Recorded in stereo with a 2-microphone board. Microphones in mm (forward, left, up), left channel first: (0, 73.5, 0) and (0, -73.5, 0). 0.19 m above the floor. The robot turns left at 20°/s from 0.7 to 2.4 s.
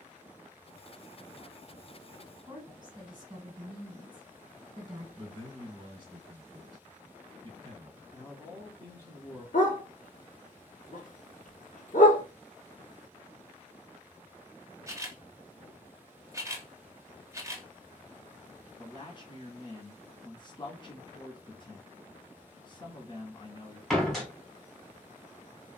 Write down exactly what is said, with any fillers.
Porthos had discovered the means. The dark. But therein lies the conflict. You cannot. Now, of all things in the world. The Latchmere men went slouching towards the tent. Some of them I noticed.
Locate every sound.
2.5 s a woman speaking: 30° right (ahead or behind), 1.9 m
5.2 s a man speaking: 35° right (ahead or behind), 1.8 m
8.1 s a man speaking: 25° left (ahead or behind), 1.8 m
9.5 s a dog barking: 65° left (ahead or behind), 1.0 m
14.9 s a camera shutter: 20° right (ahead or behind), 1.0 m
18.8 s a man speaking: 30° left (ahead or behind), 1.4 m
23.9 s a door slam: centre (ahead or behind), 1.1 m